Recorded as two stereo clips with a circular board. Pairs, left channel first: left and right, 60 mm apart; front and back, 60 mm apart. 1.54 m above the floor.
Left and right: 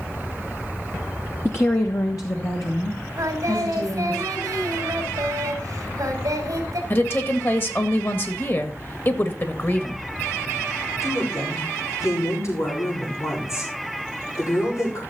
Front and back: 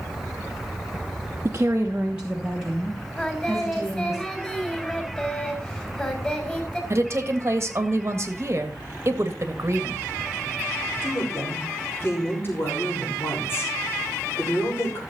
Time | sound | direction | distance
1.4 | a woman speaking | 140° left | 0.7 m
3.2 | singing | 75° right | 2.5 m
6.9 | a woman speaking | 135° left | 1.7 m
11.0 | a woman speaking | 50° left | 6 m